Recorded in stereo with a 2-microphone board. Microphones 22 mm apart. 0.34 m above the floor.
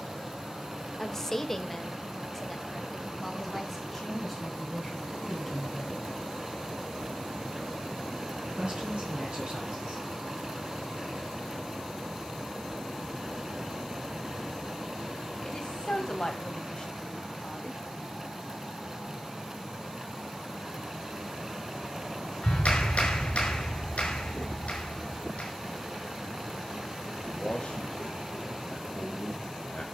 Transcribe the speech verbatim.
of saving them. I said that correctly. While his wife's questions and exercises. It is so delightful that you should do the party. Washington.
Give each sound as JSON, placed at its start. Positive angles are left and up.
{"t": 1.0, "sound": "a woman speaking", "side_deg": 15, "distance_m": 0.9}
{"t": 3.9, "sound": "a woman speaking", "side_deg": -5, "distance_m": 4.5}
{"t": 8.5, "sound": "a man speaking", "side_deg": -45, "distance_m": 3.5}
{"t": 15.4, "sound": "a woman speaking", "side_deg": 40, "distance_m": 1.8}
{"t": 22.4, "sound": "a clap", "side_deg": 60, "distance_m": 5.0}
{"t": 27.2, "sound": "a man speaking", "side_deg": 50, "distance_m": 1.8}